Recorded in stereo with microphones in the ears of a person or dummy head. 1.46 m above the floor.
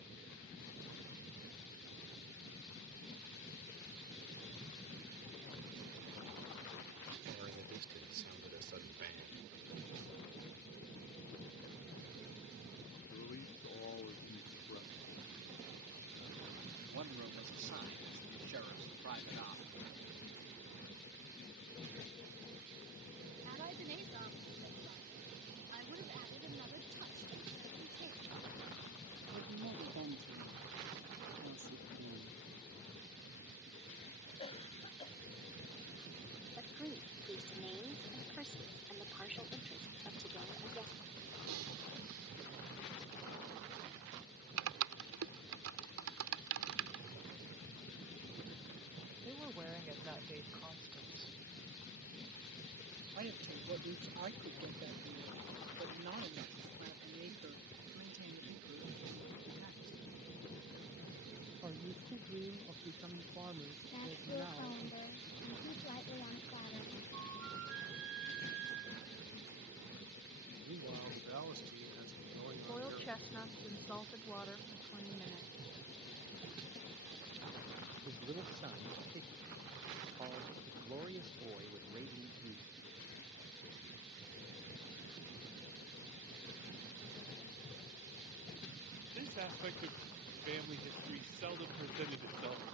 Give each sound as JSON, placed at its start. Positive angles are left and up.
{"t": 7.3, "sound": "a man speaking", "side_deg": -50}
{"t": 13.1, "sound": "a man speaking", "side_deg": 50}
{"t": 16.9, "sound": "a man speaking", "side_deg": -70}
{"t": 23.4, "sound": "a woman speaking", "side_deg": -45}
{"t": 29.3, "sound": "a woman speaking", "side_deg": -65}
{"t": 34.4, "sound": "a cough", "side_deg": 25}
{"t": 36.5, "sound": "a woman speaking", "side_deg": -5}
{"t": 41.5, "sound": "typing on a keyboard", "side_deg": -75}
{"t": 49.2, "sound": "a woman speaking", "side_deg": -10}
{"t": 53.1, "sound": "a woman speaking", "side_deg": -45}
{"t": 57.9, "sound": "a man speaking", "side_deg": -75}
{"t": 61.6, "sound": "a woman speaking", "side_deg": -15}
{"t": 63.9, "sound": "a woman speaking", "side_deg": 35}
{"t": 67.1, "sound": "a flute", "side_deg": -65}
{"t": 70.6, "sound": "a man speaking", "side_deg": -75}
{"t": 72.7, "sound": "a woman speaking", "side_deg": 5}
{"t": 78.0, "sound": "a man speaking", "side_deg": -20}
{"t": 89.1, "sound": "a man speaking", "side_deg": -45}